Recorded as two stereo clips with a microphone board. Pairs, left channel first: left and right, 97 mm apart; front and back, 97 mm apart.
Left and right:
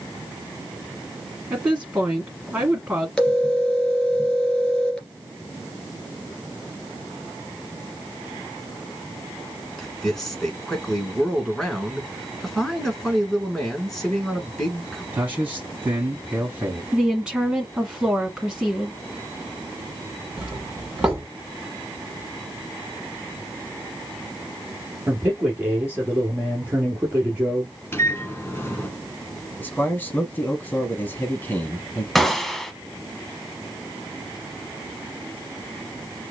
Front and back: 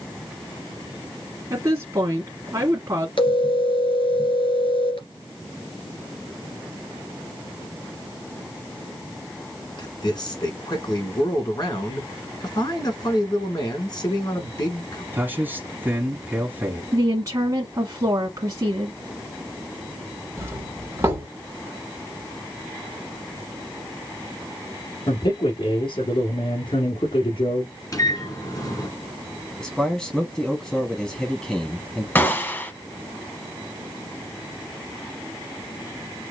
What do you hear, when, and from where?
1.5 s a woman speaking: 160° right, 1.3 m
3.2 s a phone ringing: 10° left, 2 m
9.8 s a man speaking: 5° left, 2 m
15.1 s a man speaking: 135° right, 1.1 m
16.9 s a woman speaking: 165° right, 1.4 m
20.4 s a doorbell: 160° right, 2 m
25.1 s a man speaking: 15° right, 3 m
27.9 s a microwave: 35° left, 1.5 m
29.6 s a man speaking: 70° left, 1.1 m
32.1 s a gunshot: 5° left, 0.9 m